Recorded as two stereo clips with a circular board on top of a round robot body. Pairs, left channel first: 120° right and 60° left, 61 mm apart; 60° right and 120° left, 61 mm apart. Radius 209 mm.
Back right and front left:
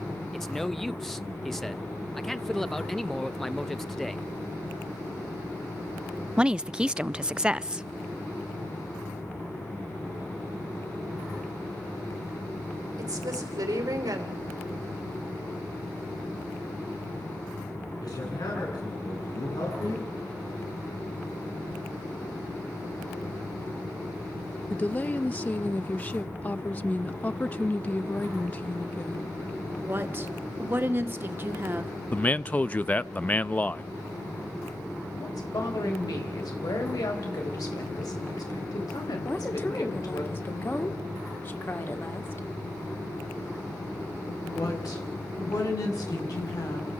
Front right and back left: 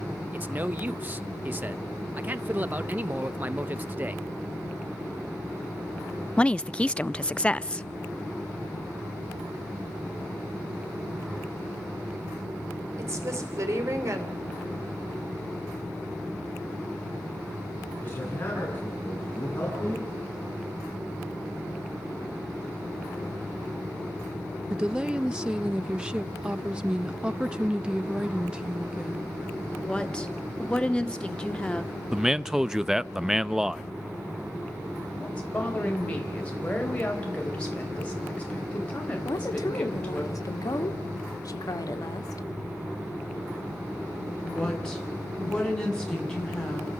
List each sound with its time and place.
0.3 s a man speaking: 160° left, 1.0 m
6.4 s a woman speaking: 5° right, 0.7 m
13.0 s a woman speaking: 80° left, 3.5 m
18.0 s a man speaking: 120° right, 7 m
24.7 s a woman speaking: 170° right, 0.8 m
29.8 s a woman speaking: 10° left, 2 m
32.1 s a man speaking: 165° right, 0.8 m
35.2 s a woman speaking: 130° right, 4 m
39.2 s a woman speaking: 65° right, 2.5 m
44.4 s a woman speaking: 140° right, 6 m